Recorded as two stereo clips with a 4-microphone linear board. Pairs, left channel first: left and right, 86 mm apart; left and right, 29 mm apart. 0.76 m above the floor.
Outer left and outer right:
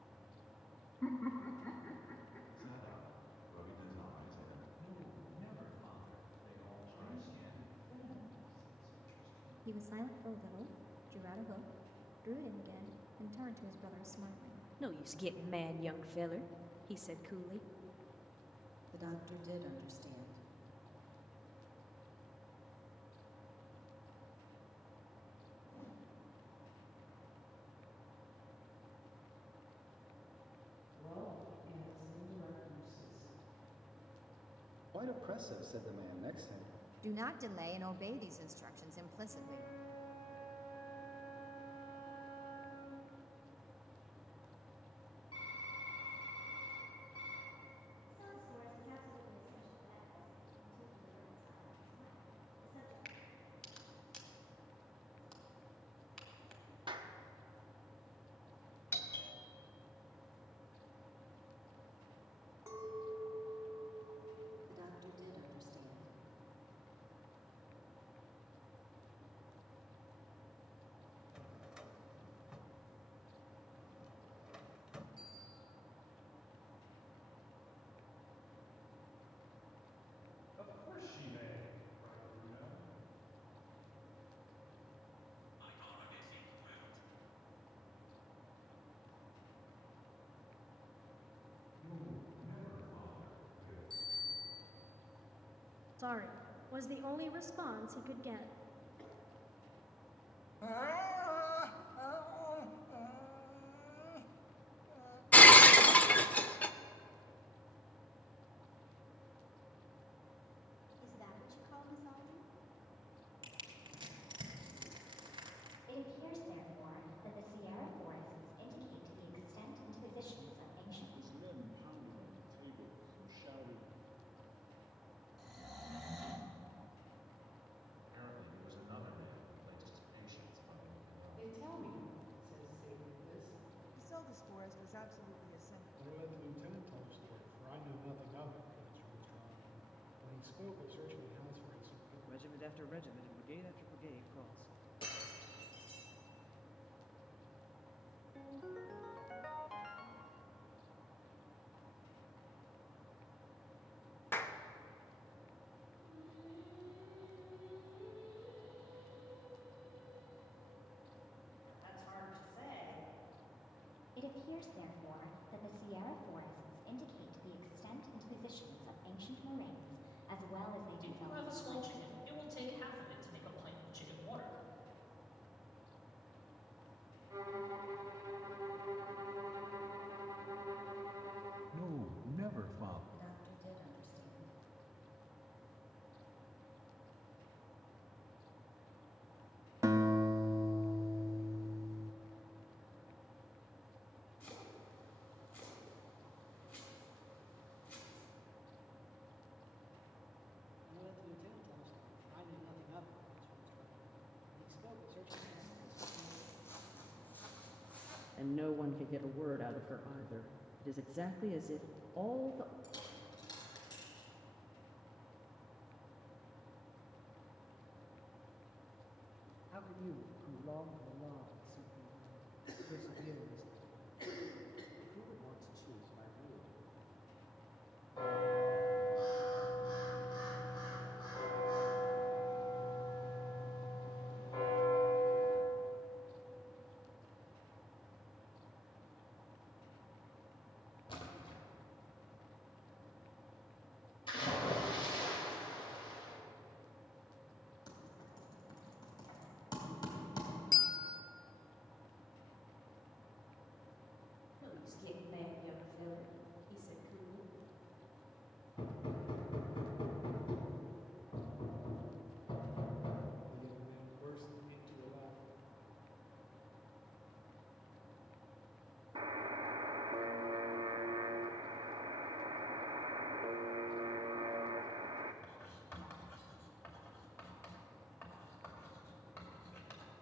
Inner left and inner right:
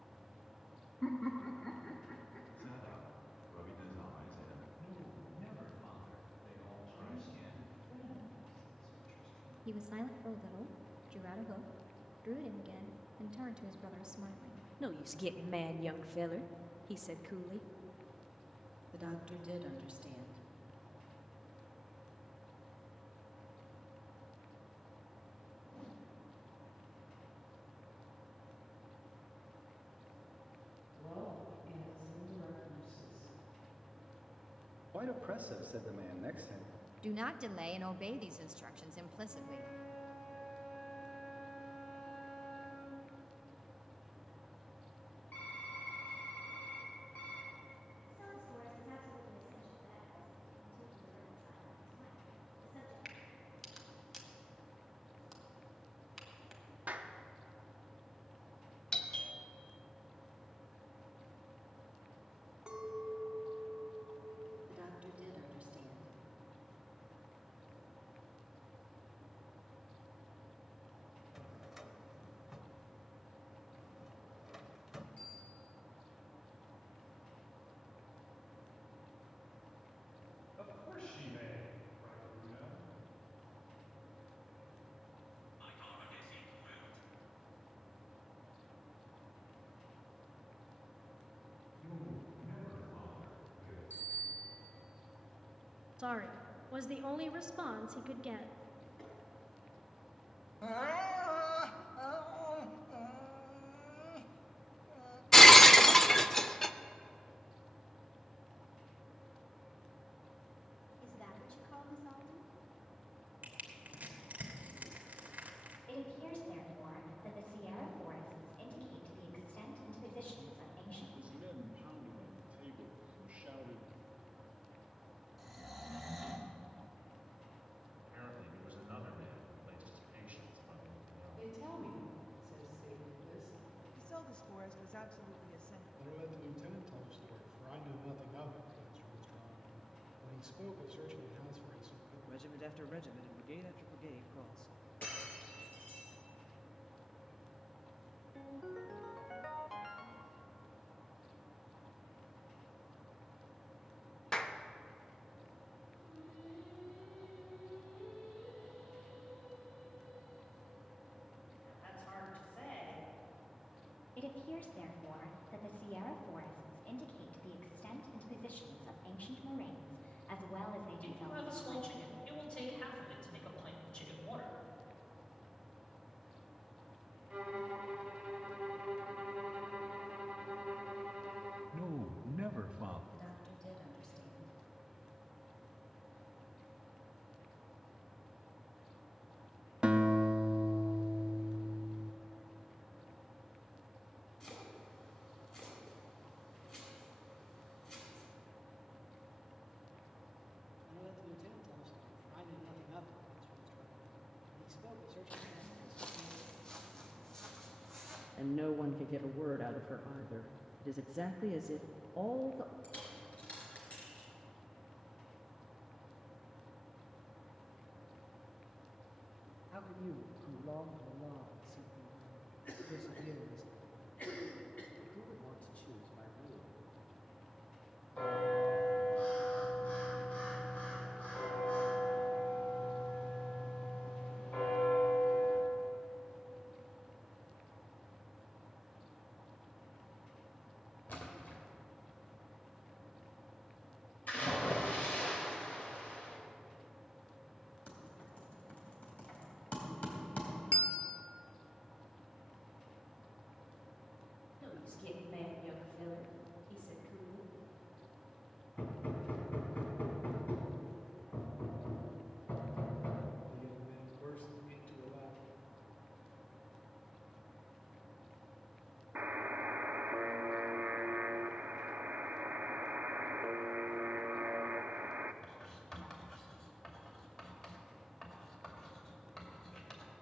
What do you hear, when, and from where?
1.0 s laughter: 20° left (ahead or behind), 0.8 m
2.5 s a man speaking: 65° left (ahead or behind), 3 m
4.8 s a man speaking: 40° left (ahead or behind), 4 m
6.9 s a woman speaking: 40° left (ahead or behind), 3.5 m
9.7 s a woman speaking: 30° right (ahead or behind), 0.9 m
14.8 s a woman speaking: centre (ahead or behind), 0.6 m
18.9 s a woman speaking: 35° right (ahead or behind), 1.4 m
25.6 s a whoosh: 25° left (ahead or behind), 1.7 m
31.0 s a woman speaking: 40° left (ahead or behind), 4 m
34.9 s a man speaking: 65° right (ahead or behind), 1.0 m
37.0 s a woman speaking: 35° right (ahead or behind), 0.5 m
39.2 s a flute: 70° left (ahead or behind), 5 m
45.3 s typing on a keyboard: 80° left, 2.5 m
48.1 s a woman speaking: 80° left, 5 m
53.0 s a crack: 5° left (ahead or behind), 2 m
56.9 s a clap: 70° right (ahead or behind), 0.9 m
58.9 s a doorbell: 30° left (ahead or behind), 0.9 m
62.7 s a clink: 30° right (ahead or behind), 1.7 m
64.7 s a woman speaking: 45° right (ahead or behind), 1.8 m
71.3 s a drawer: 10° right (ahead or behind), 0.7 m
75.2 s a bell: 50° left (ahead or behind), 4.5 m
80.6 s a man speaking: 35° left (ahead or behind), 2.5 m
85.6 s whispering: 50° left (ahead or behind), 3 m
91.8 s a man speaking: 50° left (ahead or behind), 5.5 m
93.9 s a bicycle bell: 80° left, 5 m
96.0 s a woman speaking: 30° right (ahead or behind), 0.8 m
99.0 s tapping: 15° left (ahead or behind), 4.5 m
100.6 s crying: 30° left (ahead or behind), 0.6 m
105.3 s breaking glass: 15° left (ahead or behind), 0.5 m
111.0 s a woman speaking: 45° left (ahead or behind), 1.9 m
113.4 s crushing: 75° right (ahead or behind), 1.4 m
115.9 s a woman speaking: 50° left (ahead or behind), 3.5 m
121.2 s a man speaking: 50° right (ahead or behind), 1.7 m
125.4 s snoring: centre (ahead or behind), 1.6 m
128.0 s a man speaking: 50° right (ahead or behind), 1.9 m
131.4 s a woman speaking: 10° left (ahead or behind), 2.5 m
134.0 s a woman speaking: 35° left (ahead or behind), 0.8 m
136.0 s a man speaking: 20° right (ahead or behind), 1.6 m
142.3 s a man speaking: 20° left (ahead or behind), 0.6 m
145.0 s breaking glass: 80° left, 6 m
148.3 s a ringtone: 5° right (ahead or behind), 0.5 m
154.3 s a clap: 25° left (ahead or behind), 0.8 m
156.0 s singing: 70° left (ahead or behind), 5 m
161.6 s a woman speaking: 60° left (ahead or behind), 3.5 m
164.2 s a woman speaking: 60° left (ahead or behind), 1.8 m
171.0 s a man speaking: 45° left (ahead or behind), 4 m
177.3 s a violin: 40° right (ahead or behind), 2 m
181.7 s a man speaking: 40° right (ahead or behind), 0.6 m
183.1 s a woman speaking: 30° left (ahead or behind), 3 m
189.8 s a guitar: 35° right (ahead or behind), 0.9 m
194.4 s chopping: 25° left (ahead or behind), 5 m
200.9 s a man speaking: 20° right (ahead or behind), 1.3 m
205.3 s footsteps: 50° left (ahead or behind), 1.6 m; by 208.2 s 15° left (ahead or behind), 3 m
208.4 s a woman speaking: 5° right (ahead or behind), 0.6 m
212.8 s a dropped coin: 55° left (ahead or behind), 2.5 m
219.7 s a man speaking: 15° left (ahead or behind), 0.9 m
222.7 s a cough: 65° left (ahead or behind), 2.5 m
225.0 s a man speaking: 50° left (ahead or behind), 1.5 m
228.2 s a bell: 60° left (ahead or behind), 4 m
241.1 s a splash: 80° left, 2 m
244.3 s a splash: 75° left (ahead or behind), 3 m
247.9 s typing on a keyboard: 55° left (ahead or behind), 2.5 m
250.7 s a bell: 50° left (ahead or behind), 0.7 m
254.6 s a woman speaking: 50° left (ahead or behind), 3.5 m
258.8 s hammering: 80° left, 2 m
263.5 s a man speaking: 65° left (ahead or behind), 2.5 m
269.1 s a buzzer: 75° right (ahead or behind), 0.6 m
275.4 s writing: 30° left (ahead or behind), 2.5 m